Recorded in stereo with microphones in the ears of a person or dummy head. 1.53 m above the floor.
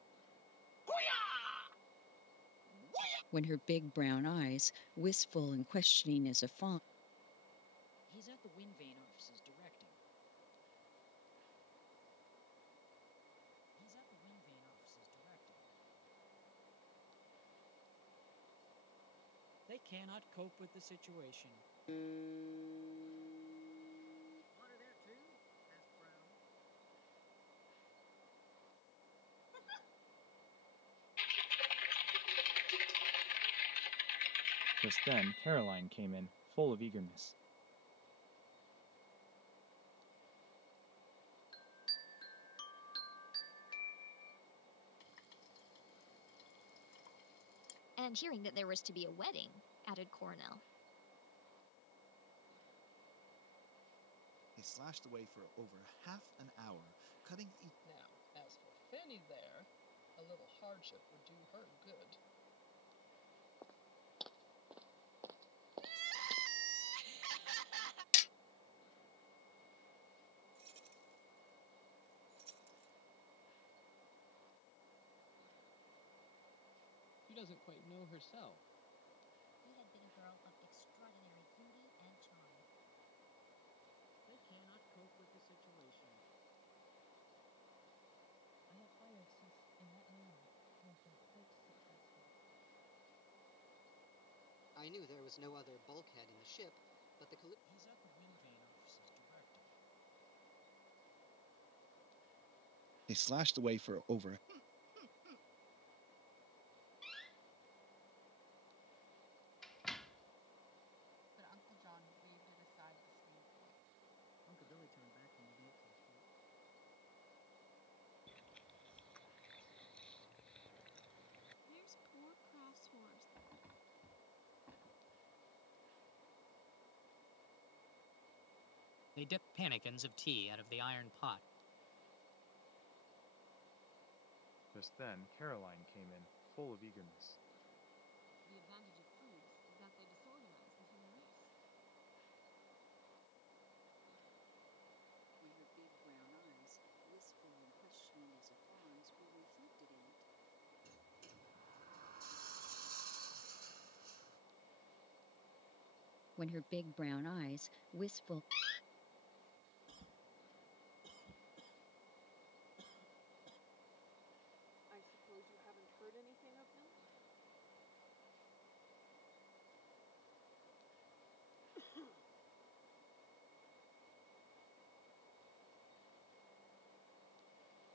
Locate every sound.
0.9 s a shout: 15° left (ahead or behind); by 3.2 s 40° right (ahead or behind)
3.3 s a woman speaking: 40° left (ahead or behind)
8.1 s a man speaking: 45° left (ahead or behind)
13.8 s a man speaking: 70° left (ahead or behind)
19.7 s a man speaking: 45° right (ahead or behind)
21.9 s a guitar: 40° left (ahead or behind)
24.5 s a man speaking: 15° left (ahead or behind)
29.5 s a giggle: 70° left (ahead or behind)
31.2 s typing on a keyboard: 45° left (ahead or behind)
34.8 s a man speaking: 30° right (ahead or behind)
41.5 s a chime: 25° left (ahead or behind)
45.0 s a running tap: 55° left (ahead or behind)
48.0 s a woman speaking: 60° left (ahead or behind)
54.6 s a man speaking: 80° right
57.9 s a woman speaking: 25° left (ahead or behind)
63.6 s footsteps: 5° left (ahead or behind); by 66.5 s 35° right (ahead or behind)
65.8 s crying: 75° right (ahead or behind)
68.1 s hammering: 35° left (ahead or behind)
70.5 s keys jangling: 25° right (ahead or behind)
77.3 s a man speaking: 30° left (ahead or behind)
79.6 s a woman speaking: 70° left (ahead or behind)
84.3 s a man speaking: 25° left (ahead or behind)
88.7 s a woman speaking: centre (ahead or behind)
94.8 s a man speaking: 20° left (ahead or behind)
97.7 s a man speaking: 80° left
103.1 s a man speaking: 35° right (ahead or behind)
104.5 s laughter: 55° right (ahead or behind)
107.0 s a door slam: 5° left (ahead or behind)
111.4 s a woman speaking: 20° right (ahead or behind)
114.5 s a man speaking: 15° left (ahead or behind)
118.3 s chewing: 10° left (ahead or behind)
121.7 s a woman speaking: 60° left (ahead or behind)
123.3 s a thud: 15° right (ahead or behind)
129.2 s a man speaking: 80° left
134.7 s a man speaking: 15° left (ahead or behind)
138.4 s a woman speaking: 20° right (ahead or behind)
145.4 s a woman speaking: 70° right (ahead or behind)
150.8 s a sliding door: 45° right (ahead or behind)
156.4 s a woman speaking: 5° left (ahead or behind)
158.5 s a door slam: 55° left (ahead or behind)
159.9 s a cough: 35° right (ahead or behind)
164.9 s a woman speaking: 10° right (ahead or behind)
171.8 s a cough: 15° left (ahead or behind)